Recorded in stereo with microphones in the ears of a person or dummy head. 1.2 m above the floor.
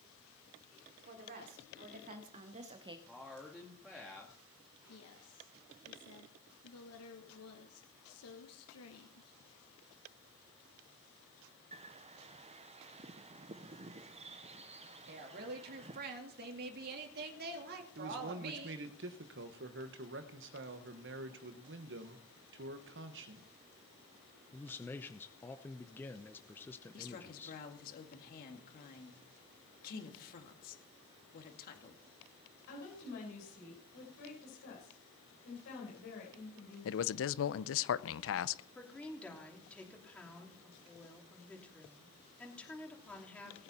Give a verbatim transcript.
For the rest, for defense on this, okay. Hard and fast. Yes, he said. The letter was so strange. They are really true friends. They may be anything they like for all of me. It was one which made it difficult for her to reconcile her marriage with Wyndham to her conscience. Hallucinations often begin as persistent images. He struck his brow with his open hand, crying, "King of France, what a title." I looked to my new seat with great disgust and found it very inconvenient. It was a dismal and disheartening task. For green dye, take a pound of oil of vitriol and turn it upon half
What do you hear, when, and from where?
1.1 s a woman speaking: 55° right (ahead or behind), 3 m; by 3.0 s 25° right (ahead or behind), 1.2 m
3.1 s a woman speaking: centre (ahead or behind), 1.9 m
4.9 s a woman speaking: 75° left (ahead or behind), 1.4 m
11.7 s a bird: 35° right (ahead or behind), 0.6 m
15.1 s a woman speaking: 55° right (ahead or behind), 2.5 m
17.9 s a man speaking: 60° right (ahead or behind), 1.3 m
24.5 s a man speaking: 10° left (ahead or behind), 0.7 m
26.9 s a woman speaking: 50° left (ahead or behind), 2 m
32.7 s a woman speaking: 60° left (ahead or behind), 4.5 m
36.9 s a man speaking: 65° left (ahead or behind), 0.6 m
38.8 s a woman speaking: 10° left (ahead or behind), 3 m